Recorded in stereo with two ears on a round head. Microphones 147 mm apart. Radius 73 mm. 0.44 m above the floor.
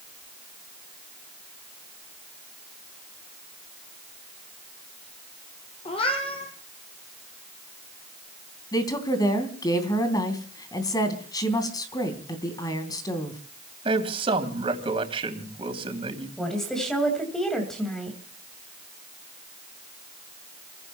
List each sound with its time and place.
5.8 s a cat meowing: 35° left (ahead or behind), 6 m
8.7 s a woman speaking: 25° left (ahead or behind), 3.5 m
13.8 s a man speaking: 35° right (ahead or behind), 3 m
16.4 s a woman speaking: 5° left (ahead or behind), 3 m